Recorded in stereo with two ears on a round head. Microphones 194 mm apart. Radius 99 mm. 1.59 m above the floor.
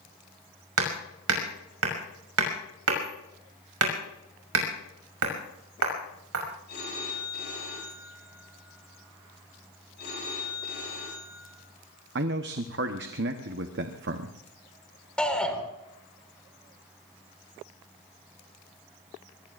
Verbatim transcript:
I know some parties connected with that firm.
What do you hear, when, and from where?
0.8 s hammering: 80° right, 6 m
6.7 s a phone ringing: 45° left (ahead or behind), 9 m
12.2 s a man speaking: 50° right (ahead or behind), 1.0 m
15.2 s a shout: 5° left (ahead or behind), 4.5 m